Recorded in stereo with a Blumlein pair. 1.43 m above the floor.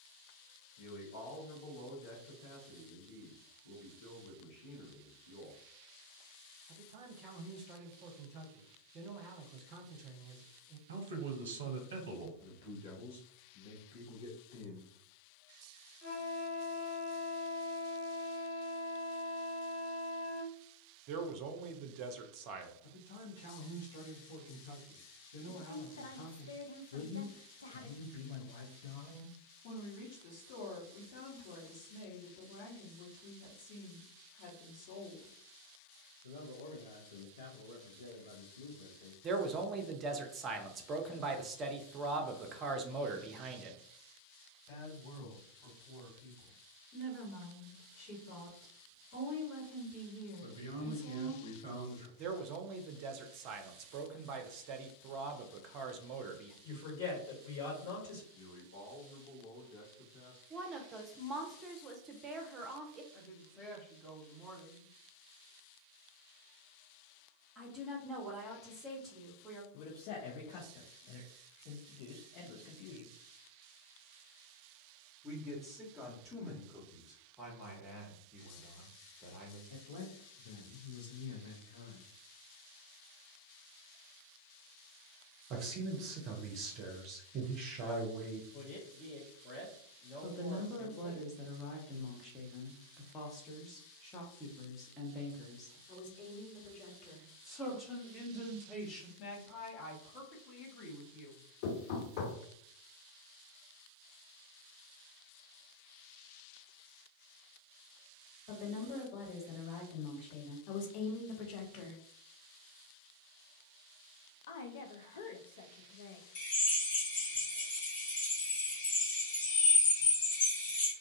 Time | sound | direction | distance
0.8 | a man speaking | 60° left | 1.0 m
6.7 | a man speaking | 35° right | 0.7 m
10.9 | a man speaking | 60° right | 0.6 m
12.4 | a man speaking | 60° left | 1.0 m
16.0 | a flute | 25° left | 1.1 m
21.1 | a man speaking | 45° right | 0.5 m
22.8 | a man speaking | 70° left | 0.9 m
25.5 | a woman speaking | 65° left | 0.6 m
26.9 | a man speaking | 60° left | 0.6 m
29.6 | a woman speaking | 45° left | 1.3 m
36.2 | a man speaking | 70° left | 0.6 m
39.2 | a man speaking | 30° right | 0.5 m
44.7 | a man speaking | 45° left | 1.8 m
46.9 | a woman speaking | 40° left | 1.6 m
50.4 | a man speaking | 65° left | 1.4 m
52.2 | a man speaking | 40° right | 0.5 m
56.6 | a woman speaking | 45° left | 1.7 m
58.3 | a man speaking | 55° left | 1.1 m
60.5 | a woman speaking | 25° right | 0.7 m
63.1 | a woman speaking | 15° left | 1.1 m
67.5 | a woman speaking | 10° right | 1.0 m
69.7 | a man speaking | 45° left | 0.7 m
75.2 | a man speaking | straight ahead | 1.1 m
77.4 | a man speaking | 5° right | 0.9 m
79.7 | a man speaking | 60° left | 0.7 m
85.5 | a man speaking | 35° right | 0.6 m
88.5 | a man speaking | 25° left | 0.9 m
90.2 | a woman speaking | 20° left | 1.0 m
95.9 | a woman speaking | 40° left | 1.5 m
97.5 | a man speaking | 20° left | 1.1 m
99.2 | a woman speaking | 35° left | 1.1 m
101.6 | knocking | 45° left | 1.6 m
108.5 | a woman speaking | 45° left | 1.8 m
110.7 | a woman speaking | 40° left | 0.7 m
114.5 | a woman speaking | 60° left | 0.5 m
116.3 | a drill | 55° left | 1.3 m